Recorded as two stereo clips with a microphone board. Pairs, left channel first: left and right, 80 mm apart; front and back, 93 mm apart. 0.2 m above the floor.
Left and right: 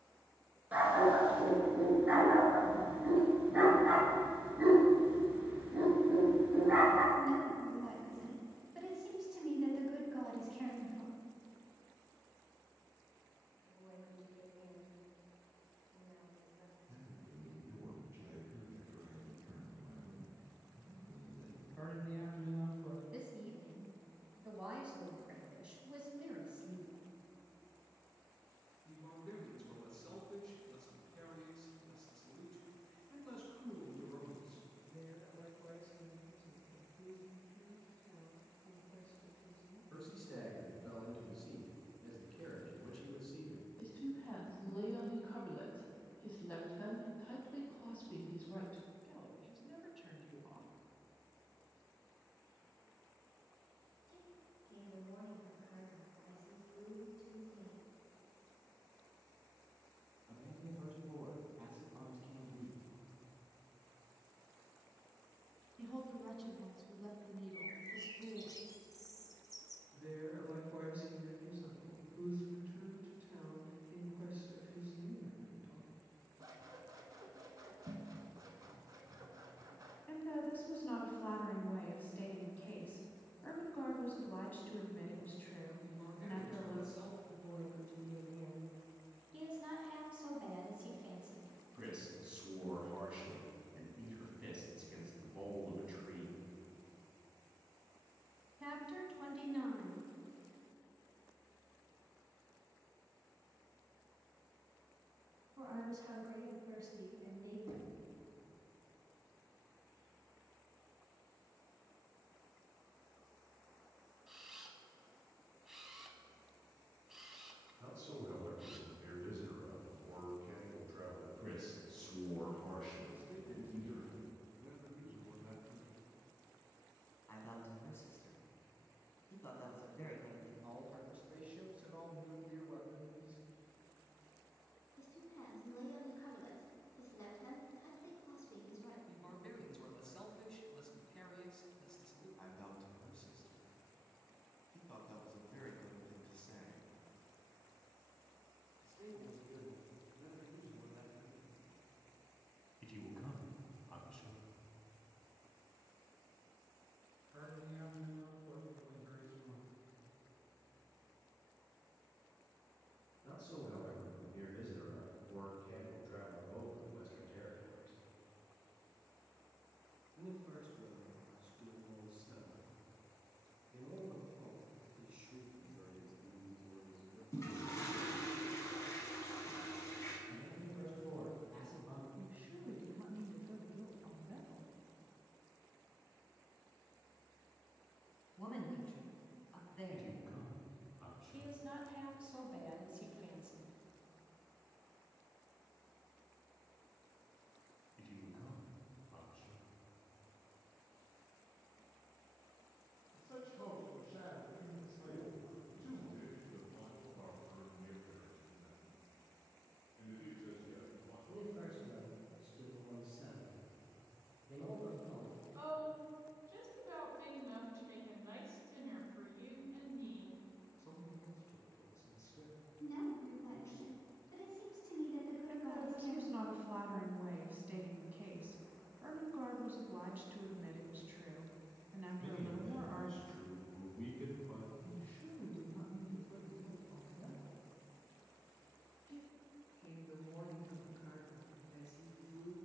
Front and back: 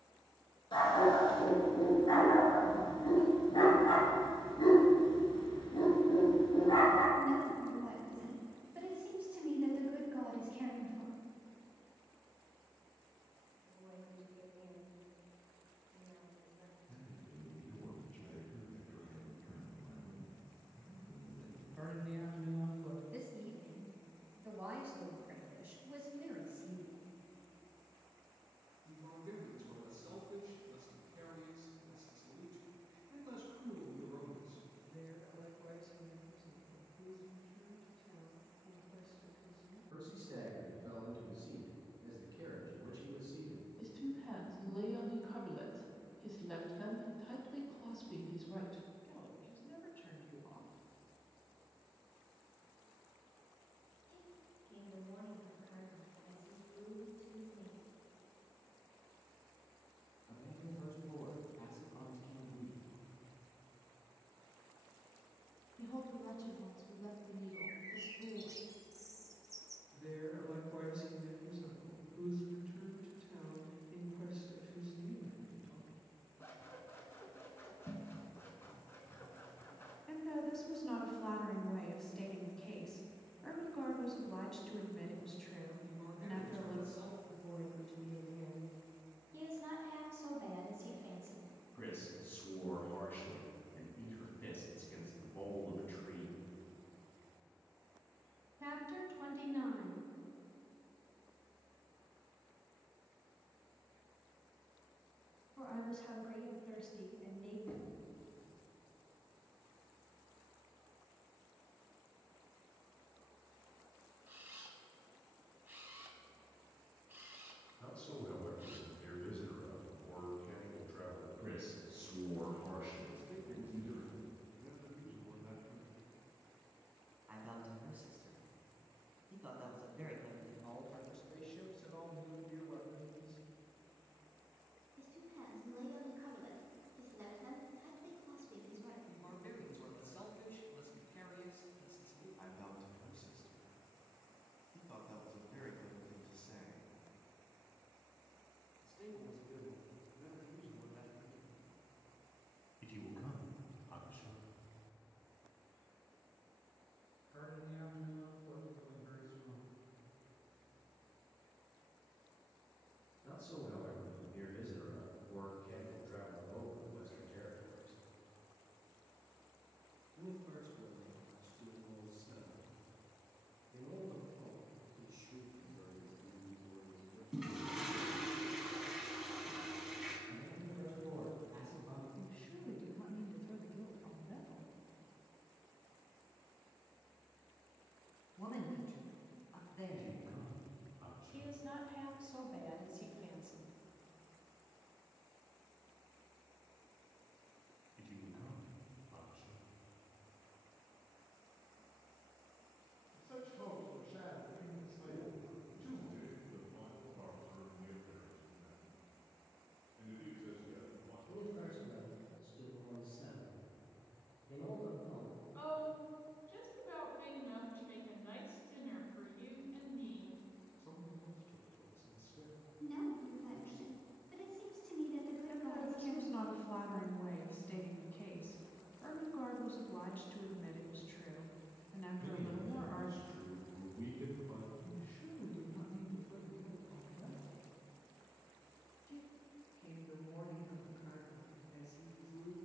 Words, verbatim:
Nothing more burdensome, but it seems to me that the good God is caring for her. When would you get in? Now there's nothing. Burning the afternoon on foot. This evening, the wise old crayfish was very sleepy. Before humans were less selfish, less precarious, less dissolute, and less cruel to their owners. There, likewise, he left his name. He was returned to town in quest of his youth. Percy staggered and fell into a seat, as the carriage in which he was seated. His two hands lay on the coverlet, his left hand tightly clasping his right. Galloway has never turned you off. Dick gave a warning to Carter as he flew to his knee. Abandon her to board. Acid on his canopy. Behold the wretched ones who left the needle, the spool. There, likewise, he met his uncle, who was returned to town in quest of his new married daughter. And though this was not a flattering way of stating the case, Ermengarde was obliged to admit it was true, and after a little thought, the boy grew to be again. He is not half so bad as you fancied. Pris swore harshly and beat her fists against the bole of a tree. Chapter twenty-nine. For I was hungry and thirsty and naked. Not so, however, dear visitor, or casual traveler. Pris swore harshly. They didn't beat her. That's the reason for that. I thought it was her sister. He thought that was a very good thing. All harmless spaceships and all nuclear weapons. His two hands lay on the coverlet, his left hand tightly clasping his right. The barbarians were less selfish, less precarious, less dissolute. I bowed to her sister. He thought that was a very good thing to say. The stable was good. Never used one that good. If you will come, I will show you. Carter in the afternoon on foot, feeling very strong. Not so, however, near visitor or casual traveler over the Western Territories. In the first building stood an old cellar. In all the hall, it should be very easy to use. You surely do not mean to throw the guilt on Belle. Woman eater, up there. She is not half so bad as you fancied. If you will come, I will show you. Such hopes were shattered between the slaves. Two days to the final arbiter of the affairs. And it is as yet one. In the first row stood one cellar. They all looked home. Oh, just about big enough to make a nice dinner for you and me. Someone else took place instead. No, replied she. But it seems to me that the good God is caring. This was not a flattering way of stating the case. Ermengarde was obliged to admit it was true, and after a little more argument, we can find. You surely do not mean to throw the guilt on that. Dick gave the warning of the Carter as he flew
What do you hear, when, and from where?
0.7 s a dog barking: 20° right, 1.2 m
7.2 s a woman speaking: 165° right, 1.1 m
13.7 s a woman speaking: 145° right, 1.5 m
16.9 s a man speaking: 60° right, 1.7 m
21.7 s a man speaking: 105° left, 1.5 m
23.1 s a woman speaking: 145° right, 1.1 m
28.9 s a man speaking: 170° left, 2.5 m
34.8 s a woman speaking: 65° left, 1.3 m
39.9 s a man speaking: 175° left, 2.5 m
43.8 s a woman speaking: 80° left, 1.1 m
49.0 s a woman speaking: 10° right, 1.0 m
54.1 s a woman speaking: 60° left, 2.0 m
60.3 s a man speaking: 30° right, 1.4 m
65.8 s a woman speaking: straight ahead, 1.3 m
67.5 s a bird: 130° left, 0.6 m
69.9 s a woman speaking: 120° right, 1.5 m
76.4 s scissors: 55° right, 0.7 m
80.1 s a woman speaking: 75° left, 1.0 m
85.8 s a man speaking: 160° right, 1.7 m
87.3 s a woman speaking: 85° left, 1.5 m
89.3 s a woman speaking: 150° right, 1.6 m
91.8 s a man speaking: 30° right, 1.7 m
98.6 s a woman speaking: 155° right, 1.2 m
105.6 s a woman speaking: 75° right, 1.6 m
107.7 s knocking: 65° right, 1.1 m
114.3 s a camera shutter: 165° right, 0.6 m
117.8 s a man speaking: 60° right, 1.6 m
121.4 s a man speaking: 170° left, 1.6 m
123.1 s a man speaking: 130° right, 1.1 m
127.3 s a man speaking: 120° left, 1.2 m
130.6 s a man speaking: 60° right, 1.0 m
135.0 s a woman speaking: 130° left, 1.6 m
139.1 s a man speaking: 20° left, 1.0 m
142.4 s a man speaking: 45° left, 1.0 m
148.8 s a man speaking: 75° right, 1.3 m
152.8 s a man speaking: 25° left, 1.0 m
157.3 s a man speaking: 30° right, 2 m
163.2 s a man speaking: 40° left, 1.9 m
170.2 s a man speaking: 160° right, 1.5 m
175.6 s a man speaking: straight ahead, 2.0 m
177.3 s a toilet flushing: 100° left, 1.0 m
180.3 s a man speaking: 170° left, 2.0 m
182.2 s a woman speaking: 55° right, 1.0 m
188.4 s a woman speaking: 30° left, 1.2 m
189.9 s a man speaking: 175° right, 2.0 m
191.3 s a woman speaking: 130° right, 1.1 m
198.0 s a man speaking: 135° left, 1.5 m
203.1 s a man speaking: 55° left, 1.9 m
205.1 s a man speaking: 135° left, 1.6 m
211.3 s a man speaking: 10° right, 2 m
215.6 s a woman speaking: 55° right, 1.7 m
220.8 s a man speaking: 55° left, 1.6 m
222.8 s a woman speaking: 80° left, 1.4 m
225.5 s a woman speaking: 45° right, 1.1 m
232.2 s a man speaking: 170° left, 2 m
234.8 s a woman speaking: 40° left, 1.7 m
239.1 s a woman speaking: 40° left, 2.5 m